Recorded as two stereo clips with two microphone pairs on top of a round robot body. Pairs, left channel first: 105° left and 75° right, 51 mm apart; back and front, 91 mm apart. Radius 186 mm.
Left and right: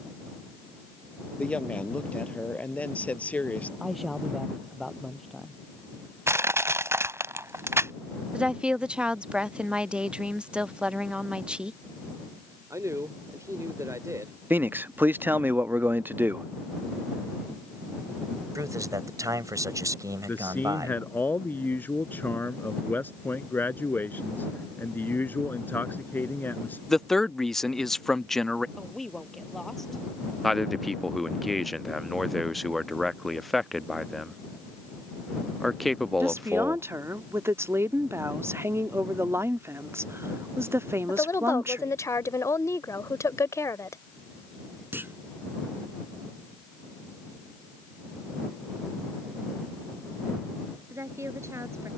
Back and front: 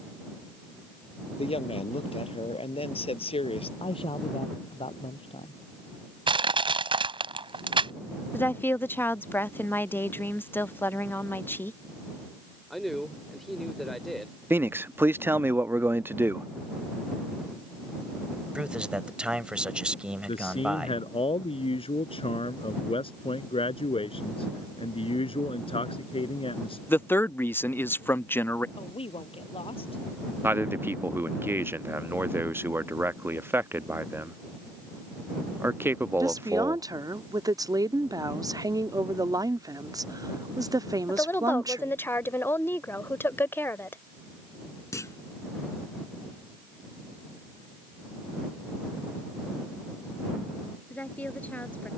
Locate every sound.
1.4 s a woman speaking: 175° left; by 3.7 s 170° left
3.8 s a man speaking: 165° right
6.3 s crushing: 35° right
8.3 s a woman speaking: 145° right
12.7 s a man speaking: 95° right
14.5 s a man speaking: 55° right
18.6 s a man speaking: 85° right
20.3 s a man speaking: 160° left
26.9 s a man speaking: 165° left
28.8 s a woman speaking: 170° right
30.4 s a man speaking: 40° left
36.2 s a woman speaking: 45° right
41.1 s a woman speaking: 115° left
44.9 s a clunk: 125° right
50.9 s a woman speaking: 110° right